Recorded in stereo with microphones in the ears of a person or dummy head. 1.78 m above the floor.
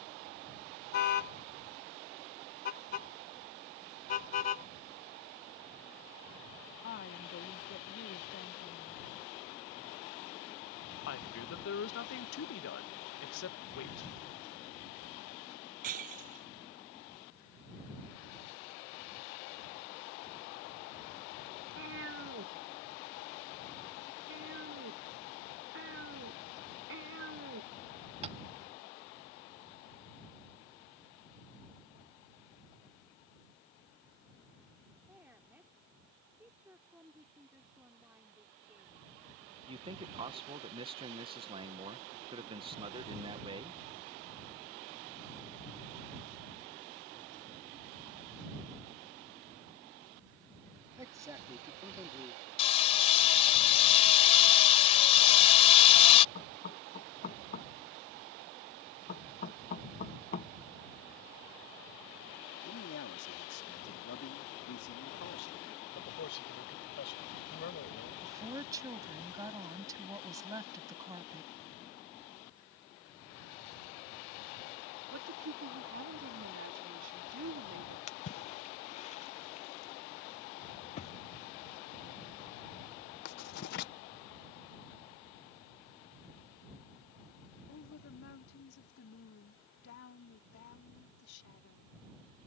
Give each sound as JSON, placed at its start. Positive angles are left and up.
{"t": 0.9, "sound": "a car horn", "side_deg": 65}
{"t": 6.8, "sound": "a woman speaking", "side_deg": 65}
{"t": 11.1, "sound": "a woman speaking", "side_deg": 75}
{"t": 15.8, "sound": "breaking glass", "side_deg": -50}
{"t": 21.6, "sound": "a cat meowing", "side_deg": -75}
{"t": 28.2, "sound": "tapping", "side_deg": -35}
{"t": 35.1, "sound": "a woman speaking", "side_deg": -15}
{"t": 39.7, "sound": "a man speaking", "side_deg": -30}
{"t": 51.0, "sound": "a man speaking", "side_deg": -20}
{"t": 52.6, "sound": "hammering", "side_deg": 40}
{"t": 56.4, "sound": "knocking", "side_deg": 50}
{"t": 62.6, "sound": "a man speaking", "side_deg": 80}
{"t": 65.9, "sound": "a man speaking", "side_deg": 70}
{"t": 68.2, "sound": "a woman speaking", "side_deg": -20}
{"t": 75.1, "sound": "a woman speaking", "side_deg": -80}
{"t": 78.1, "sound": "a splash", "side_deg": 40}
{"t": 83.2, "sound": "writing", "side_deg": 65}
{"t": 87.7, "sound": "a woman speaking", "side_deg": 70}